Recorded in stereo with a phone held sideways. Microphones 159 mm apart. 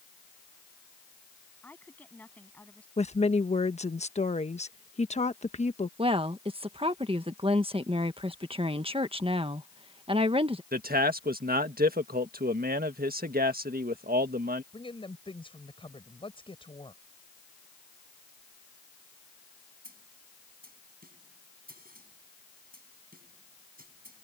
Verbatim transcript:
I could get nothing out of a... With many words and stories, he taught the people. Well, it's the property of the Glen Saint Mary Presbyterian Church now, and I rented it. The task was not difficult to a man of his sagacity with all the money. Bring in them things from the cupboard and let's get to work.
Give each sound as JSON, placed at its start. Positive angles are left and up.
{"t": 1.6, "sound": "a woman speaking", "side_deg": 10}
{"t": 3.0, "sound": "a woman speaking", "side_deg": 45}
{"t": 6.0, "sound": "a woman speaking", "side_deg": -35}
{"t": 10.7, "sound": "a man speaking", "side_deg": -70}
{"t": 14.7, "sound": "a woman speaking", "side_deg": 35}
{"t": 19.8, "sound": "a snare drum", "side_deg": -70}